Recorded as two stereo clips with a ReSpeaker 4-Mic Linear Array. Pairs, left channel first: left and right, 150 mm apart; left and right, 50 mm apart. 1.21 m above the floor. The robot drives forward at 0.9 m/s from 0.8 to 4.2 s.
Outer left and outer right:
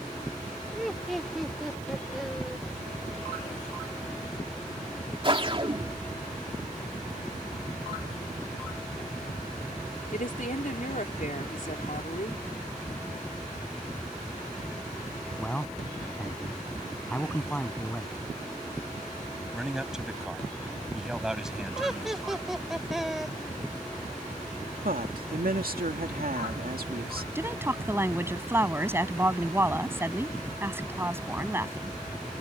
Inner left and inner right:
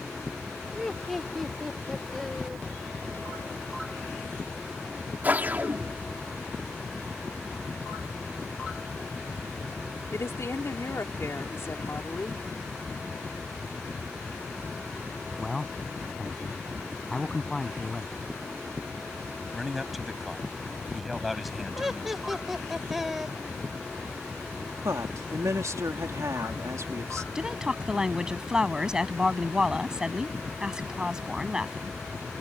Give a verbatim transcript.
It is the end of your affair, he said haughtily. Well, thank you. I will comply with your wish. Running up to the car, he held out his hand to me. But the minister had had, as we expected. Did I talk the language of flowers at Bogniwala, Sedley? Asked Osborne, laughing.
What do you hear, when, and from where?
0.7 s laughter: centre (ahead or behind)
5.2 s a whoosh: 35° right (ahead or behind)
10.1 s a woman speaking: 65° left (ahead or behind)
15.4 s a man speaking: 10° left (ahead or behind)
19.5 s a man speaking: 5° right (ahead or behind)
21.8 s laughter: 5° right (ahead or behind)
24.8 s a woman speaking: 85° right
27.4 s a woman speaking: 15° right (ahead or behind)